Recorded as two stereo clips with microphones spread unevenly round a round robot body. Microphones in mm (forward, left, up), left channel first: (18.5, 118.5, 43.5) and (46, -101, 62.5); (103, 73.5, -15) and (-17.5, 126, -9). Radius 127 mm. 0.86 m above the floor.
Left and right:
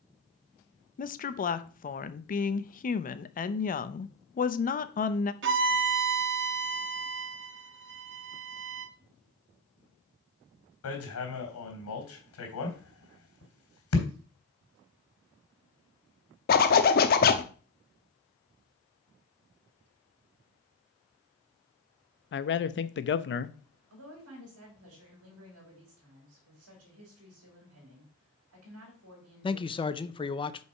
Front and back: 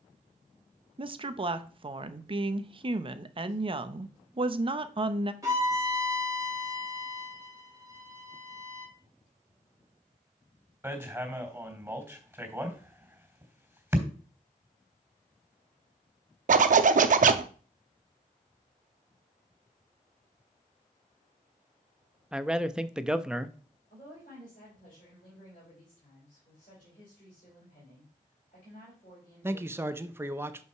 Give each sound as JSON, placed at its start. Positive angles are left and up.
{"t": 1.0, "sound": "a woman speaking", "azimuth_deg": 125, "distance_m": 0.7}
{"t": 5.4, "sound": "a violin", "azimuth_deg": -125, "distance_m": 0.7}
{"t": 10.8, "sound": "hammering", "azimuth_deg": 80, "distance_m": 3.5}
{"t": 16.5, "sound": "a zipper", "azimuth_deg": 150, "distance_m": 0.6}
{"t": 22.3, "sound": "a man speaking", "azimuth_deg": 70, "distance_m": 0.7}
{"t": 23.9, "sound": "a woman speaking", "azimuth_deg": -80, "distance_m": 3.0}
{"t": 29.4, "sound": "a man speaking", "azimuth_deg": 100, "distance_m": 0.6}